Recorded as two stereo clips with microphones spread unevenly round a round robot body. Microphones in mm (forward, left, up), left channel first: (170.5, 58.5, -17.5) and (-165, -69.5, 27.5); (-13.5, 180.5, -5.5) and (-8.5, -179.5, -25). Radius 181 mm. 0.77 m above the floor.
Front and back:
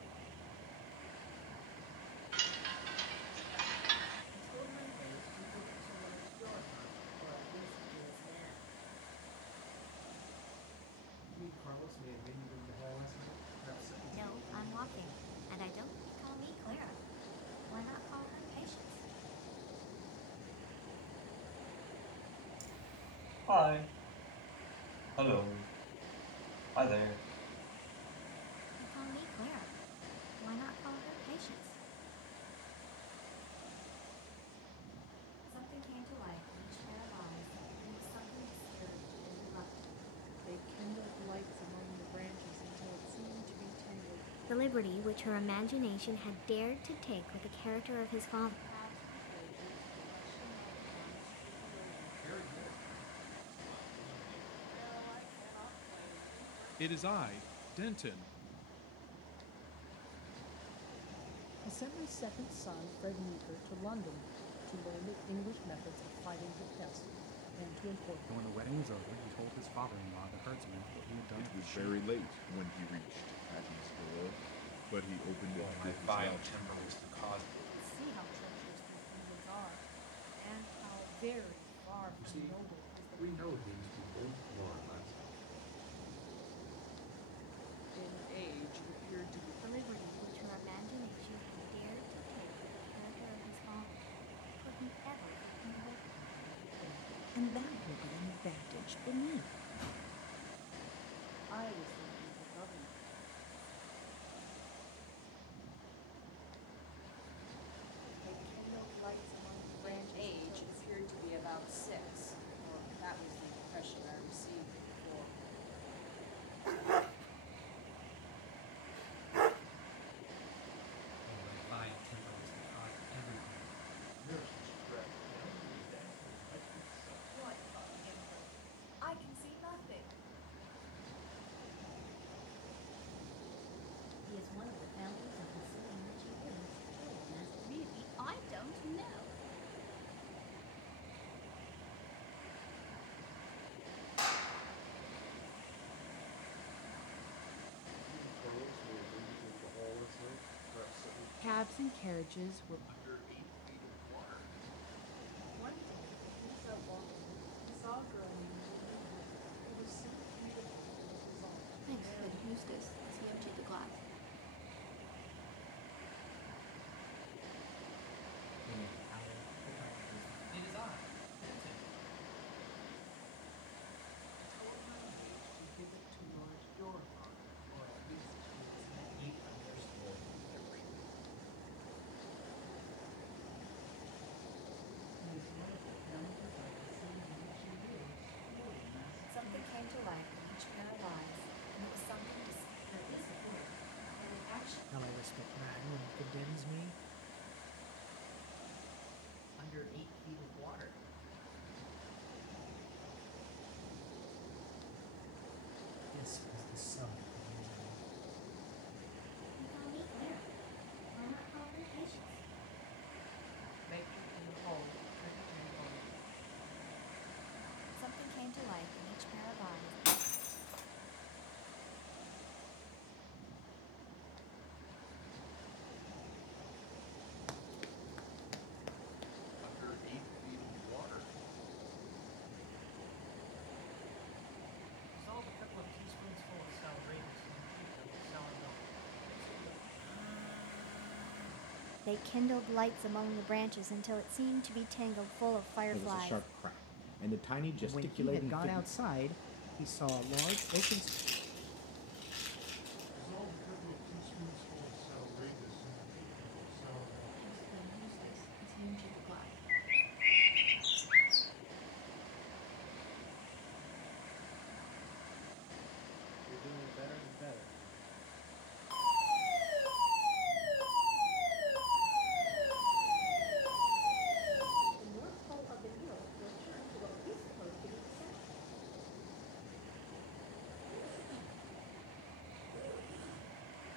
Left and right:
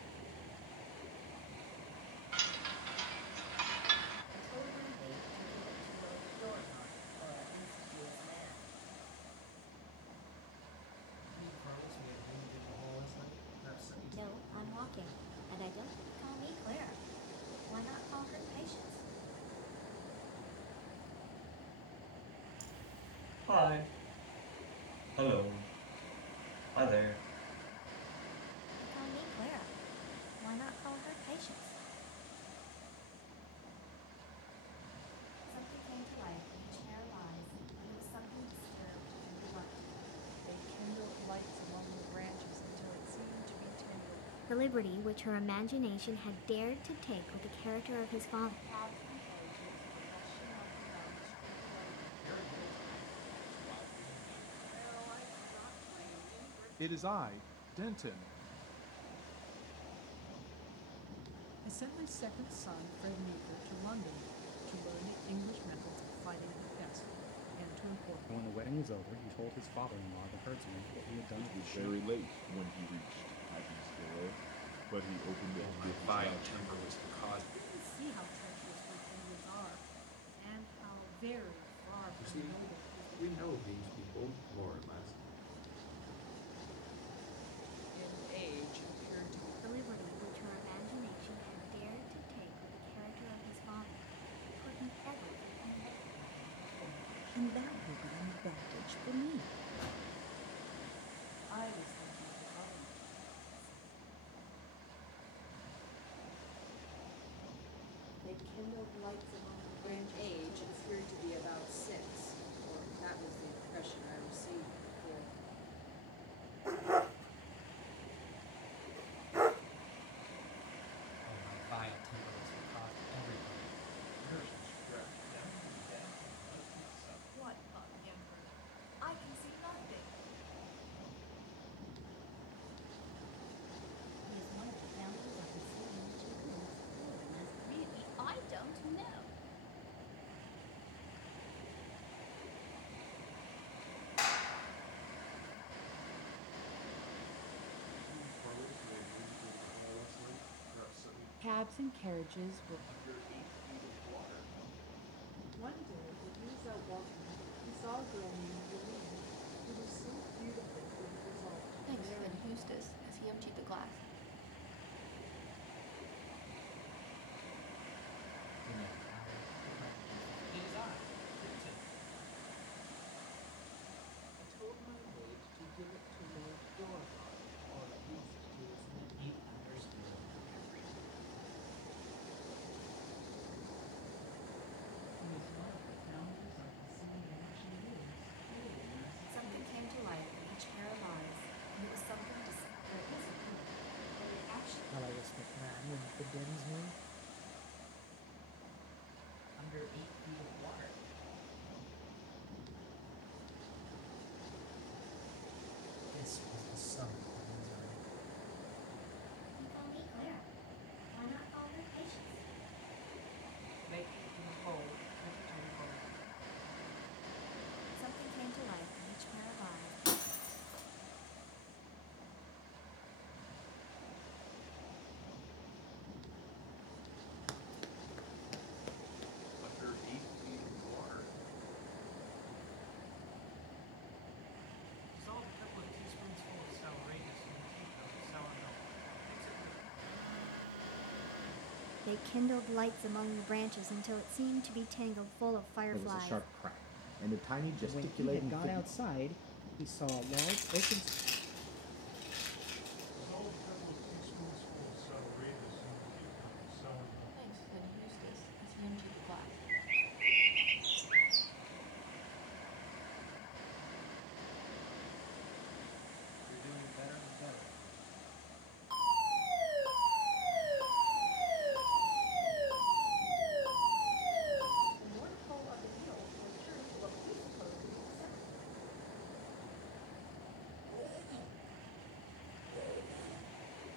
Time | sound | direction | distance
2.3 | a chime | 130° right | 1.5 m
4.3 | a woman speaking | 100° right | 3.5 m
11.3 | a man speaking | 100° left | 6.5 m
14.1 | a woman speaking | 15° right | 1.1 m
16.1 | a woman speaking | 115° right | 3.5 m
22.6 | laughter | 145° right | 3.5 m
28.8 | a woman speaking | 65° left | 1.5 m
35.5 | a woman speaking | 70° left | 8 m
40.5 | a woman speaking | 90° right | 0.9 m
44.5 | a woman speaking | 45° left | 0.7 m
48.6 | a woman speaking | 80° left | 3.5 m
52.2 | a man speaking | 80° left | 6 m
54.6 | a man speaking | 135° right | 2.5 m
56.8 | a man speaking | 15° right | 0.6 m
61.6 | a woman speaking | 55° right | 1.0 m
68.3 | a man speaking | 155° left | 0.6 m
71.4 | a man speaking | 25° right | 0.6 m
75.6 | a man speaking | 135° right | 3 m
77.5 | a woman speaking | 135° right | 1.6 m
82.2 | a man speaking | 145° left | 2.5 m
88.0 | a woman speaking | 80° left | 0.9 m
89.6 | a woman speaking | 130° right | 1.4 m
95.6 | a woman speaking | 80° left | 8.5 m
97.3 | a woman speaking | 30° right | 0.7 m
99.7 | a whoosh | 70° left | 2.5 m
101.5 | a woman speaking | 100° left | 1.5 m
108.2 | a woman speaking | 15° left | 3 m
109.8 | a woman speaking | 30° left | 2.5 m
116.7 | a dog barking | 175° right | 0.9 m
121.3 | a man speaking | 70° left | 4.5 m
124.0 | a man speaking | 75° left | 9 m
127.3 | a woman speaking | 50° left | 3 m
134.3 | a woman speaking | 70° right | 4.5 m
137.6 | a woman speaking | 105° left | 1.3 m
144.2 | a clap | 95° left | 4.5 m
148.0 | a man speaking | 40° right | 3 m
151.4 | a woman speaking | 25° right | 0.7 m
152.9 | a man speaking | 20° right | 4.5 m
155.6 | a woman speaking | 165° right | 2 m
161.9 | a woman speaking | 110° right | 2 m
168.7 | a man speaking | 70° left | 9.5 m
170.5 | a man speaking | 105° left | 5 m
174.4 | a woman speaking | 10° right | 3 m
179.2 | a man speaking | 60° right | 6 m
185.2 | a woman speaking | 45° left | 7 m
189.3 | a woman speaking | 125° right | 3.5 m
192.8 | a woman speaking | 50° left | 8 m
194.9 | a man speaking | 155° right | 0.6 m
199.6 | a man speaking | 50° right | 5 m
206.1 | a man speaking | 90° right | 3.5 m
209.6 | a woman speaking | 70° left | 8 m
213.9 | a woman speaking | 50° right | 6 m
218.0 | a woman speaking | 40° left | 1.1 m
220.1 | breaking glass | 15° left | 1.1 m
227.5 | running footsteps | 90° right | 0.8 m
229.6 | a man speaking | 45° left | 3 m
235.2 | a man speaking | 130° right | 4.5 m
240.0 | a phone buzzing | 120° right | 2.5 m
242.1 | a woman speaking | 130° right | 0.6 m
245.9 | a man speaking | 25° right | 0.8 m
247.8 | a man speaking | 20° left | 0.6 m
250.1 | crumpling | 70° left | 6 m
253.2 | a man speaking | 90° left | 9.5 m
257.4 | a woman speaking | 105° right | 4.5 m
259.7 | a bird | 25° right | 0.8 m
266.5 | a man speaking | 110° left | 2.5 m
268.9 | a fire alarm | 10° right | 4 m
275.0 | a woman speaking | 100° left | 4 m
280.9 | a zipper | 110° right | 1.4 m